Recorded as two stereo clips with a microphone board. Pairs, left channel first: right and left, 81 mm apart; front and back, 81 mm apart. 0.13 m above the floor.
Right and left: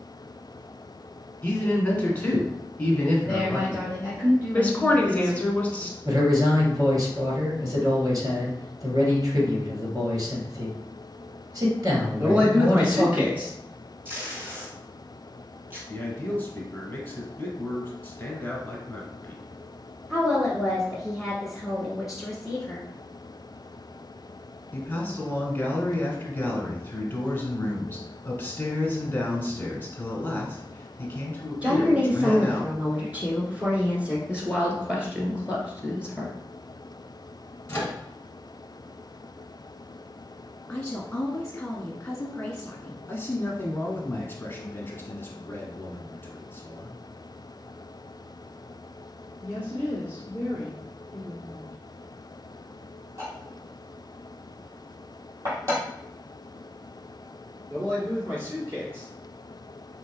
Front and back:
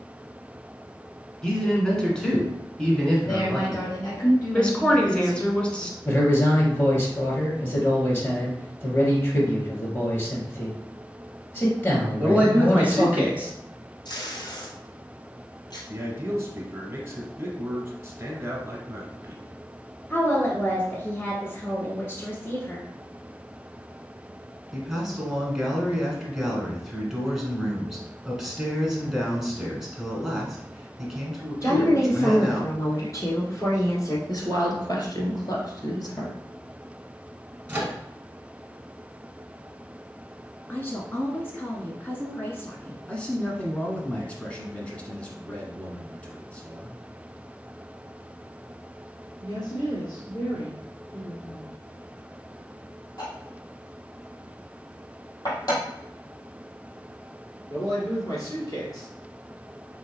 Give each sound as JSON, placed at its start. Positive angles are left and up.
{"t": 1.4, "sound": "a man speaking", "azimuth_deg": -65, "distance_m": 1.4}
{"t": 3.2, "sound": "a woman speaking", "azimuth_deg": 30, "distance_m": 2.5}
{"t": 4.5, "sound": "a woman speaking", "azimuth_deg": -55, "distance_m": 1.1}
{"t": 6.0, "sound": "a man speaking", "azimuth_deg": 55, "distance_m": 2.0}
{"t": 12.2, "sound": "a man speaking", "azimuth_deg": 135, "distance_m": 1.3}
{"t": 14.1, "sound": "tape being pulled", "azimuth_deg": 25, "distance_m": 1.8}
{"t": 15.9, "sound": "a man speaking", "azimuth_deg": -140, "distance_m": 1.3}
{"t": 20.1, "sound": "a woman speaking", "azimuth_deg": 5, "distance_m": 1.1}
{"t": 24.7, "sound": "a man speaking", "azimuth_deg": -100, "distance_m": 1.3}
{"t": 31.6, "sound": "a woman speaking", "azimuth_deg": 25, "distance_m": 1.5}
{"t": 34.3, "sound": "a woman speaking", "azimuth_deg": 15, "distance_m": 1.7}
{"t": 37.7, "sound": "a microwave", "azimuth_deg": -125, "distance_m": 1.3}
{"t": 40.7, "sound": "a woman speaking", "azimuth_deg": -30, "distance_m": 1.6}
{"t": 43.1, "sound": "a man speaking", "azimuth_deg": -60, "distance_m": 1.2}
{"t": 49.4, "sound": "a woman speaking", "azimuth_deg": 35, "distance_m": 2.0}
{"t": 53.2, "sound": "cutlery clinking", "azimuth_deg": 40, "distance_m": 2.5}
{"t": 57.7, "sound": "a man speaking", "azimuth_deg": 35, "distance_m": 2.5}